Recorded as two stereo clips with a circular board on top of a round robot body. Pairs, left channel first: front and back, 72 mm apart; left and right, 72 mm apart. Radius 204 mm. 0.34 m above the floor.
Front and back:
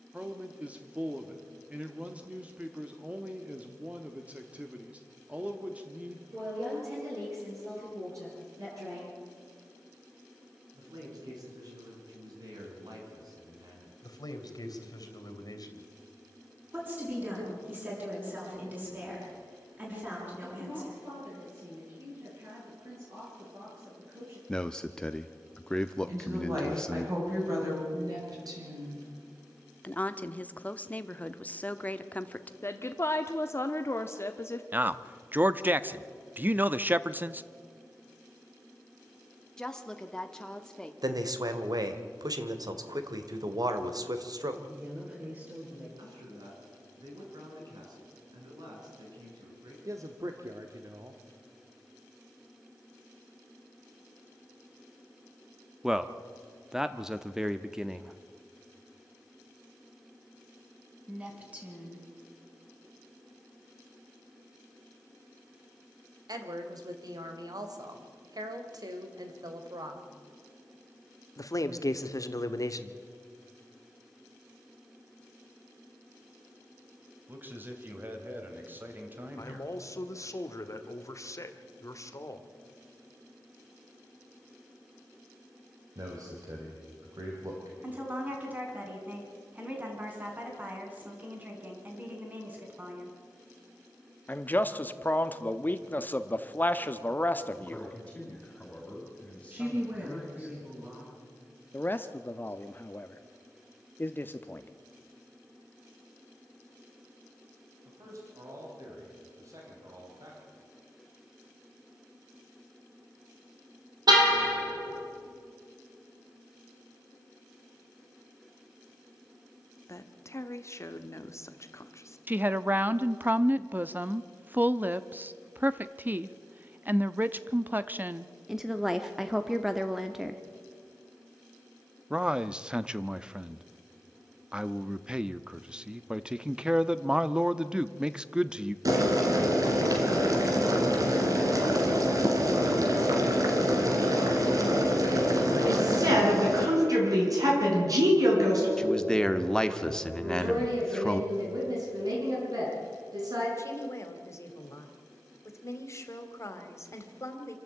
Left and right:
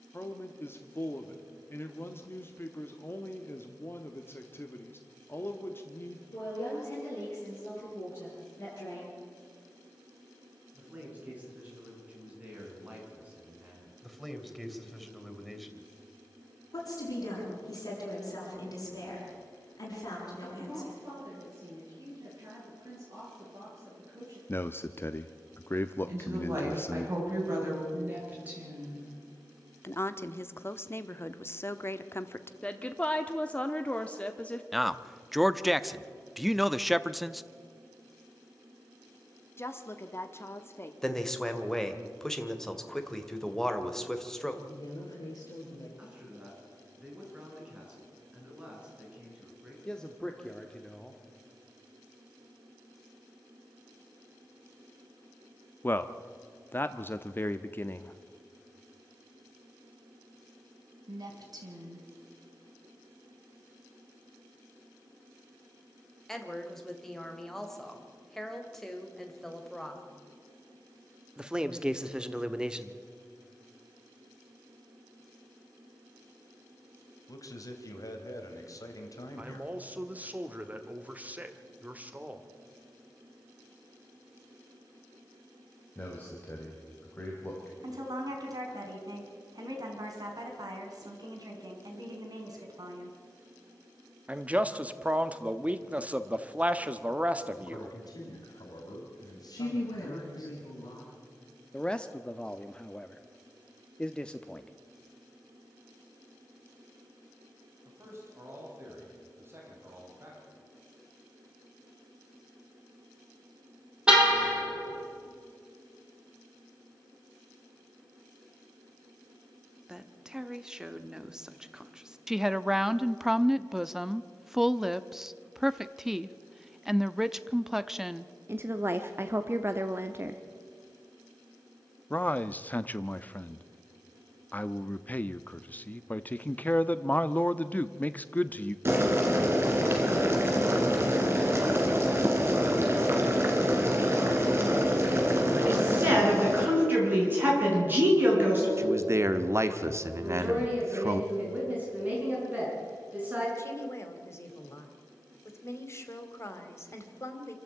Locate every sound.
0.1 s a man speaking: 120° left, 1.5 m
6.3 s a woman speaking: 145° left, 8 m
10.7 s a man speaking: 155° right, 6.5 m
12.1 s a man speaking: 160° right, 5.5 m
14.0 s a man speaking: straight ahead, 3.5 m
16.7 s a woman speaking: 120° left, 7 m
20.4 s a woman speaking: 135° right, 9.5 m
24.5 s a man speaking: 70° left, 0.9 m
26.1 s a woman speaking: 140° right, 4.5 m
27.9 s a woman speaking: 155° right, 8 m
29.8 s a woman speaking: 60° left, 1.2 m
32.6 s a woman speaking: 25° left, 1.1 m
34.7 s a man speaking: 175° right, 0.8 m
39.6 s a woman speaking: 75° left, 1.5 m
41.0 s a man speaking: 175° left, 1.8 m
44.7 s a woman speaking: 120° left, 8.5 m
46.0 s a man speaking: 165° right, 6 m
49.9 s a man speaking: 165° left, 1.5 m
55.8 s a man speaking: 105° left, 0.9 m
61.1 s a woman speaking: 110° right, 4.5 m
66.3 s a woman speaking: 175° left, 2.5 m
71.4 s a man speaking: 15° right, 1.4 m
77.3 s a man speaking: 120° left, 2.5 m
79.4 s a man speaking: 25° right, 2.0 m
86.0 s a man speaking: 155° left, 3 m
87.8 s a woman speaking: 115° right, 4 m
94.3 s a man speaking: 35° right, 1.3 m
97.6 s a man speaking: 80° left, 3 m
99.5 s a woman speaking: 115° left, 4.5 m
101.7 s a man speaking: 25° left, 0.9 m
107.8 s a man speaking: 140° right, 4 m
114.1 s a car horn: 165° right, 8 m
119.9 s a woman speaking: 15° right, 1.5 m
122.3 s a woman speaking: 165° right, 0.9 m
128.5 s a woman speaking: 100° right, 1.2 m
132.1 s a man speaking: 120° left, 0.9 m
138.8 s boiling: 145° right, 2 m
145.7 s a woman speaking: 150° right, 6.5 m
148.8 s a man speaking: 75° right, 1.4 m
150.2 s a woman speaking: 155° right, 6 m
153.6 s a woman speaking: 45° left, 2.5 m